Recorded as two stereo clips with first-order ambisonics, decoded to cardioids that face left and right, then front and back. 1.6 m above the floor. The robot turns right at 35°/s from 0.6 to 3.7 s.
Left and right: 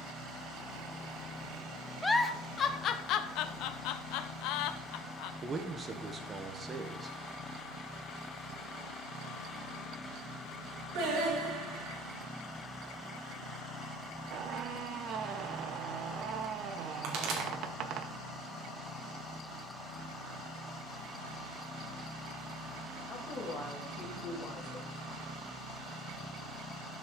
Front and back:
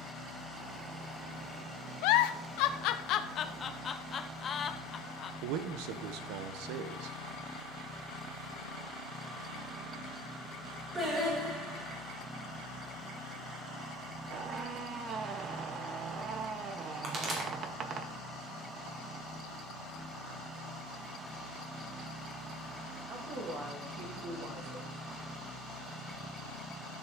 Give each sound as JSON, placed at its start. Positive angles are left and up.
{"t": 2.0, "sound": "a giggle", "azimuth_deg": 5, "distance_m": 0.6}
{"t": 5.4, "sound": "a man speaking", "azimuth_deg": -160, "distance_m": 1.1}
{"t": 10.9, "sound": "singing", "azimuth_deg": -110, "distance_m": 4.0}
{"t": 14.3, "sound": "a squeak", "azimuth_deg": -125, "distance_m": 0.7}
{"t": 17.0, "sound": "a pop", "azimuth_deg": -125, "distance_m": 2.5}
{"t": 23.1, "sound": "a woman speaking", "azimuth_deg": 145, "distance_m": 2.5}